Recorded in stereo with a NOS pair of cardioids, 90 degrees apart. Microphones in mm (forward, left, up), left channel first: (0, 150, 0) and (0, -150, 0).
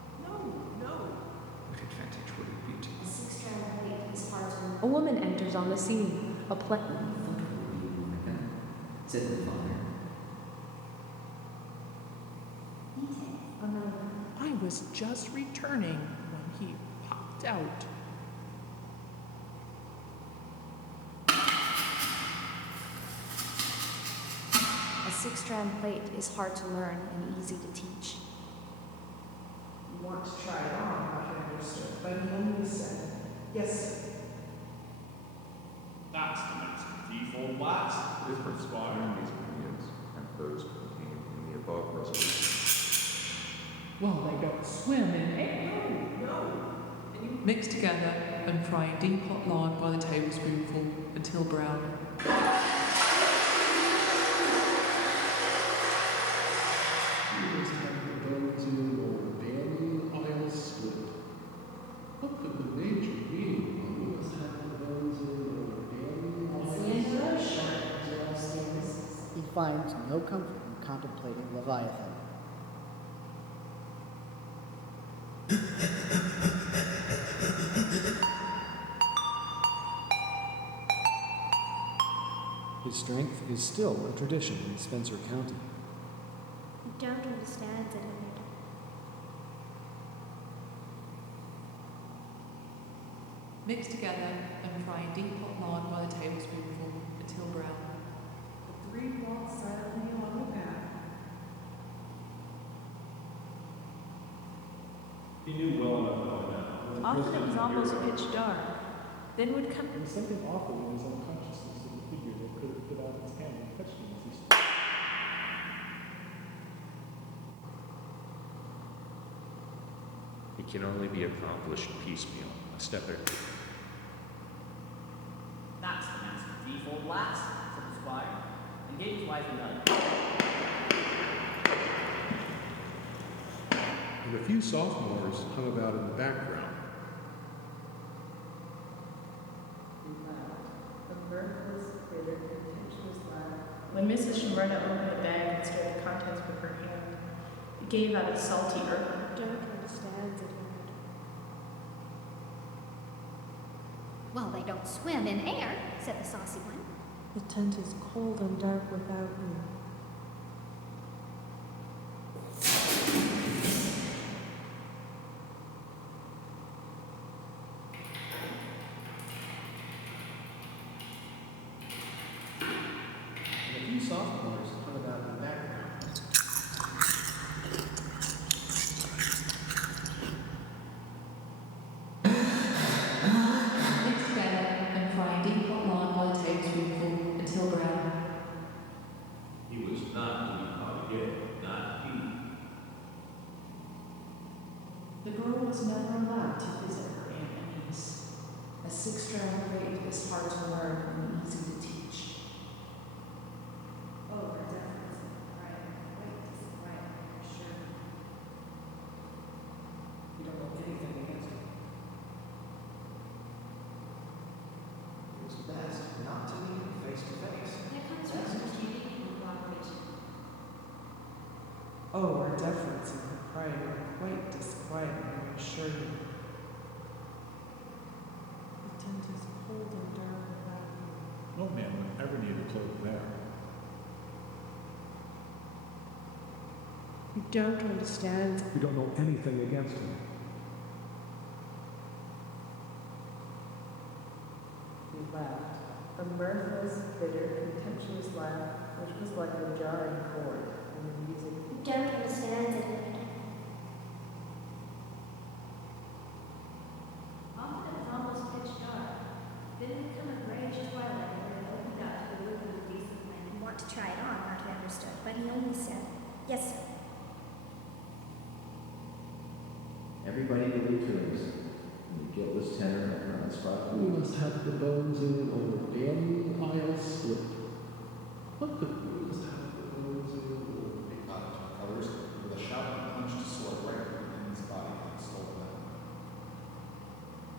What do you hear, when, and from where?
0.2 s a woman speaking: 50° right, 1.0 m
1.7 s a man speaking: 45° right, 1.4 m
3.0 s a woman speaking: 70° right, 2.5 m
4.8 s a woman speaking: 10° right, 0.9 m
6.9 s a man speaking: 40° right, 2.5 m
12.9 s a woman speaking: 50° left, 1.4 m
14.4 s a woman speaking: 35° left, 0.5 m
21.3 s chopping: 50° right, 1.7 m
25.1 s a woman speaking: straight ahead, 0.9 m
29.9 s a woman speaking: 5° left, 2 m
36.1 s a man speaking: 25° right, 2 m
38.2 s a man speaking: straight ahead, 1.0 m
42.1 s a camera shutter: 50° right, 2 m
44.0 s a woman speaking: 30° right, 0.8 m
45.6 s a woman speaking: 35° left, 3.5 m
47.4 s a woman speaking: 60° left, 1.1 m
52.2 s a toilet flushing: 10° right, 2 m
57.3 s a woman speaking: 30° right, 2.0 m
63.9 s a woman speaking: 25° right, 1.6 m
66.4 s a woman speaking: 10° left, 3 m
69.3 s a man speaking: 15° right, 0.5 m
75.5 s breathing: 25° left, 0.9 m
78.2 s a ringtone: 35° right, 0.7 m
82.8 s a man speaking: 15° right, 0.6 m
86.8 s a woman speaking: 50° right, 1.0 m
93.7 s a woman speaking: 65° right, 1.3 m
98.7 s a woman speaking: 35° left, 2.5 m
105.5 s a man speaking: 40° left, 3 m
107.0 s a woman speaking: 70° left, 0.9 m
109.9 s a man speaking: 35° right, 0.9 m
114.5 s a clap: 15° right, 0.7 m
120.6 s a man speaking: 35° left, 0.8 m
123.3 s breaking glass: 45° left, 1.0 m
125.8 s a man speaking: 10° left, 1.9 m
129.9 s a gunshot: 45° left, 0.8 m
134.2 s a man speaking: 30° left, 0.9 m
140.0 s a woman speaking: 35° right, 1.7 m
143.9 s a woman speaking: 45° left, 1.5 m
149.2 s a woman speaking: 20° right, 1.1 m
154.3 s a woman speaking: straight ahead, 0.9 m
157.3 s a woman speaking: 15° right, 0.7 m
162.3 s tape being pulled: 30° right, 3 m
167.9 s typing on a keyboard: 30° left, 3 m
173.7 s a man speaking: 15° right, 1.9 m
176.0 s chewing: 60° right, 0.5 m
182.2 s breathing: 45° right, 1.8 m
184.0 s a woman speaking: 15° left, 1.9 m
189.7 s a man speaking: 70° right, 3 m
195.2 s a woman speaking: 20° right, 1.7 m
198.8 s a woman speaking: 40° left, 1.4 m
204.3 s a woman speaking: 30° right, 2.5 m
210.4 s a man speaking: 20° left, 3 m
215.3 s a man speaking: 15° right, 3.5 m
217.9 s a woman speaking: 55° left, 2.5 m
222.1 s a woman speaking: 20° right, 1.3 m
228.8 s a woman speaking: 25° left, 1.1 m
231.6 s a man speaking: 65° right, 1.1 m
237.3 s a woman speaking: 30° left, 0.8 m
238.7 s a man speaking: 55° left, 0.6 m
245.1 s a woman speaking: 10° left, 2 m
251.7 s a woman speaking: 20° right, 2.5 m
257.6 s a woman speaking: 65° left, 1.7 m
263.5 s a woman speaking: 35° right, 1.2 m
270.2 s a man speaking: 50° left, 1.2 m
273.9 s a woman speaking: 20° right, 0.9 m
279.0 s a woman speaking: 40° left, 3.5 m
281.3 s a man speaking: 20° left, 3.5 m